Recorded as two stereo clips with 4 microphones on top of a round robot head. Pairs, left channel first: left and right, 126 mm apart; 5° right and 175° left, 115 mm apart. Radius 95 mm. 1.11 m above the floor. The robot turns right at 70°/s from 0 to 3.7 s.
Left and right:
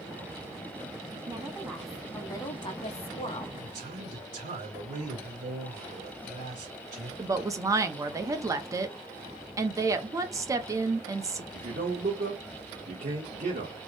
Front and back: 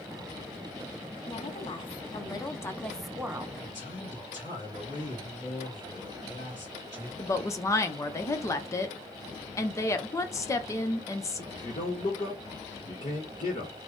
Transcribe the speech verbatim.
Nevertheless, the little Douglas squirrel. Time to time, a wee more the boat was lying where they had left it, and they at once stepped in and see. You don't look up, you can't get them.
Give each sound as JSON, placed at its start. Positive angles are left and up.
{"t": 1.3, "sound": "a woman speaking", "azimuth_deg": -45, "distance_m": 0.9}
{"t": 3.6, "sound": "a man speaking", "azimuth_deg": -75, "distance_m": 2.0}
{"t": 7.2, "sound": "a woman speaking", "azimuth_deg": -50, "distance_m": 0.6}
{"t": 11.5, "sound": "a man speaking", "azimuth_deg": -60, "distance_m": 1.0}